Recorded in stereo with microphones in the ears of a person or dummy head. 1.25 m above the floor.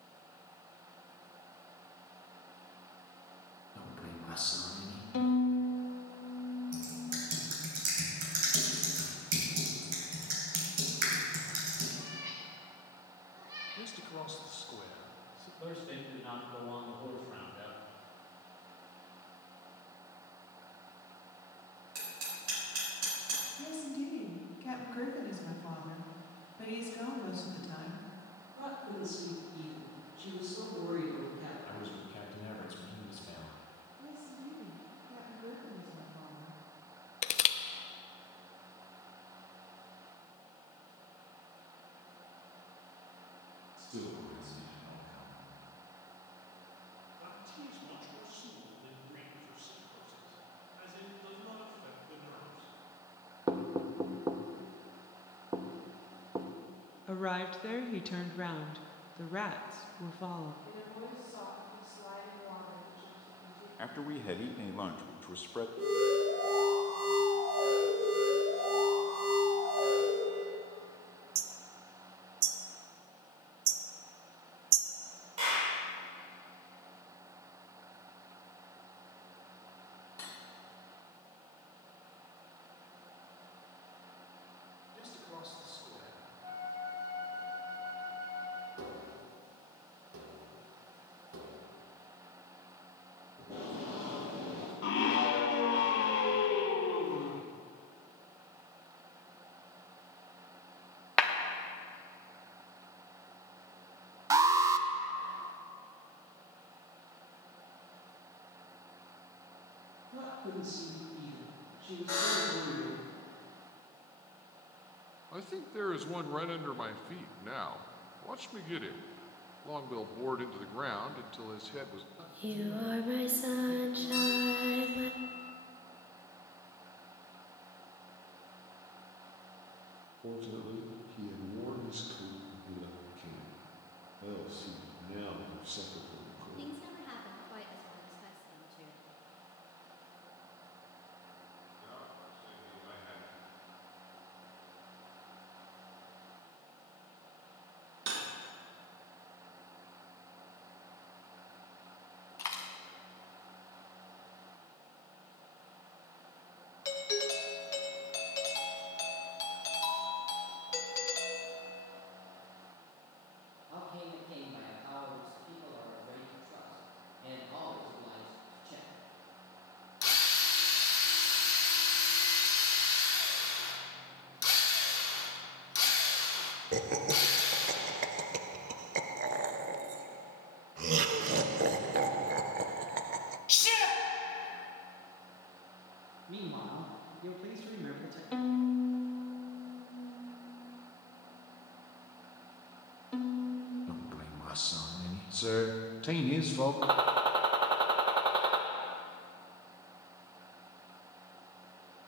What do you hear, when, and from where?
3.8 s a man speaking: 25° left (ahead or behind), 3 m; by 5.0 s 10° left (ahead or behind), 3.5 m
5.1 s a violin: 70° left (ahead or behind), 1.6 m
6.7 s typing on a keyboard: 55° right (ahead or behind), 2.5 m
12.0 s a cat meowing: 25° right (ahead or behind), 1.0 m
13.8 s a man speaking: 30° left (ahead or behind), 1.0 m
15.6 s a man speaking: 5° left (ahead or behind), 5 m
21.9 s hammering: 75° right (ahead or behind), 5.5 m
23.6 s a woman speaking: 25° left (ahead or behind), 3 m
28.6 s a woman speaking: 60° right (ahead or behind), 4.5 m
31.6 s a man speaking: 45° left (ahead or behind), 2 m
34.0 s a woman speaking: 35° right (ahead or behind), 1.5 m
37.2 s crushing: 30° left (ahead or behind), 0.5 m
43.8 s a man speaking: 65° right (ahead or behind), 2 m
47.2 s a man speaking: 55° right (ahead or behind), 3 m
53.5 s knocking: 15° right (ahead or behind), 0.7 m
57.1 s a woman speaking: 15° left (ahead or behind), 0.5 m
60.6 s a woman speaking: 20° left (ahead or behind), 3.5 m
63.8 s a man speaking: 5° left (ahead or behind), 0.7 m
65.8 s an alarm: 75° right (ahead or behind), 3.5 m
71.3 s hammering: 55° right (ahead or behind), 0.6 m
75.4 s a clap: 45° right (ahead or behind), 4.5 m
80.2 s cutlery clinking: 25° left (ahead or behind), 1.7 m
84.9 s a man speaking: 5° left (ahead or behind), 4.5 m
86.4 s a flute: 25° right (ahead or behind), 1.0 m
88.8 s tapping: 65° right (ahead or behind), 1.5 m
93.4 s tape being pulled: 30° right (ahead or behind), 4.5 m
94.8 s a scream: 55° left (ahead or behind), 1.3 m
101.2 s a clap: 15° left (ahead or behind), 1.0 m
104.3 s an alarm: 10° right (ahead or behind), 0.5 m
110.1 s a woman speaking: 30° right (ahead or behind), 2.5 m
112.1 s a buzzer: 10° left (ahead or behind), 4 m
115.3 s a man speaking: 10° right (ahead or behind), 0.6 m
122.2 s singing: centre (ahead or behind), 0.7 m
124.1 s a bell: 25° left (ahead or behind), 5 m
130.2 s a man speaking: 45° right (ahead or behind), 1.5 m
136.6 s a woman speaking: 10° left (ahead or behind), 1.7 m
141.8 s a man speaking: centre (ahead or behind), 5 m
148.1 s cutlery clinking: 60° right (ahead or behind), 1.5 m
152.4 s a dropped coin: 10° left (ahead or behind), 1.0 m
156.8 s a doorbell: 25° left (ahead or behind), 1.3 m
163.7 s a man speaking: 30° right (ahead or behind), 2.0 m
170.0 s a drill: 30° left (ahead or behind), 2.5 m
176.7 s laughter: 35° right (ahead or behind), 0.5 m
183.5 s a shout: 50° left (ahead or behind), 1.4 m
186.3 s a man speaking: 50° right (ahead or behind), 1.0 m
188.3 s a violin: 5° right (ahead or behind), 1.0 m
193.9 s a man speaking: centre (ahead or behind), 0.9 m
196.8 s a gunshot: 35° right (ahead or behind), 0.7 m